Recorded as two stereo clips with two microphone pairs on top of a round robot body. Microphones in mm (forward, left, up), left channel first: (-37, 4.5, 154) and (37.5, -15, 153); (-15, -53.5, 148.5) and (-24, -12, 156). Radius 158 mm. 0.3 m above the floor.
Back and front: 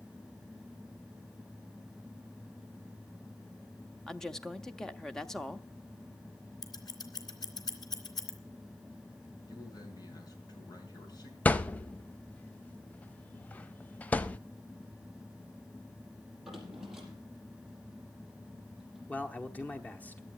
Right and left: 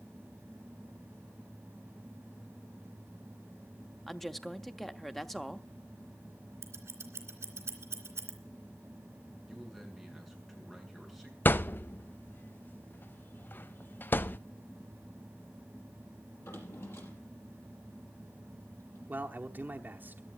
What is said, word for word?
I'm just going to get her, that's all. You will then be asked to write your signature. Well, I will do my best.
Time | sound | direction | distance
4.1 | a woman speaking | 120° right | 1.1 m
6.6 | scissors | 130° left | 2.5 m
9.5 | a man speaking | 165° right | 6 m
11.4 | a thud | 120° right | 0.5 m
16.3 | a drawer | 100° right | 5 m
19.1 | a man speaking | 115° left | 1.1 m